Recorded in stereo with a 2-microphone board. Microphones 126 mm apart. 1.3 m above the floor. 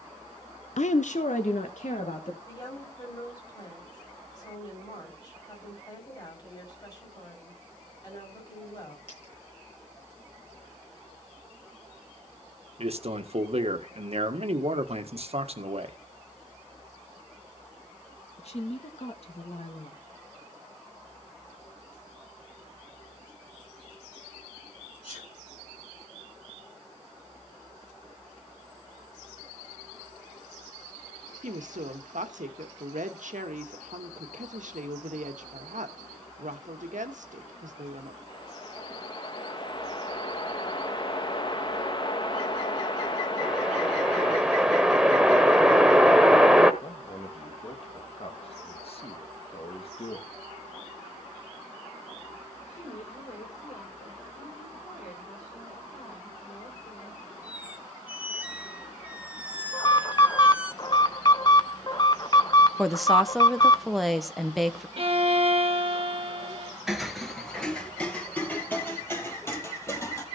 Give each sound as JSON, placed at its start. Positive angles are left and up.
{"t": 0.8, "sound": "a woman speaking", "side_deg": 65, "distance_m": 0.5}
{"t": 2.5, "sound": "a woman speaking", "side_deg": 35, "distance_m": 5.5}
{"t": 9.1, "sound": "a dropped coin", "side_deg": 55, "distance_m": 10.0}
{"t": 12.8, "sound": "a man speaking", "side_deg": -55, "distance_m": 1.4}
{"t": 18.4, "sound": "a woman speaking", "side_deg": 55, "distance_m": 1.5}
{"t": 25.0, "sound": "a sneeze", "side_deg": 50, "distance_m": 9.0}
{"t": 31.4, "sound": "a woman speaking", "side_deg": -80, "distance_m": 1.5}
{"t": 38.3, "sound": "a whoosh", "side_deg": 40, "distance_m": 1.1}
{"t": 43.4, "sound": "a whoosh", "side_deg": -5, "distance_m": 1.2}
{"t": 46.8, "sound": "a man speaking", "side_deg": 50, "distance_m": 1.3}
{"t": 52.7, "sound": "a woman speaking", "side_deg": 80, "distance_m": 6.0}
{"t": 57.4, "sound": "a squeak", "side_deg": -10, "distance_m": 0.8}
{"t": 59.7, "sound": "an alarm", "side_deg": 35, "distance_m": 0.9}
{"t": 62.8, "sound": "a woman speaking", "side_deg": 0, "distance_m": 0.9}
{"t": 65.0, "sound": "a violin", "side_deg": -45, "distance_m": 1.2}
{"t": 66.9, "sound": "footsteps", "side_deg": -5, "distance_m": 1.4}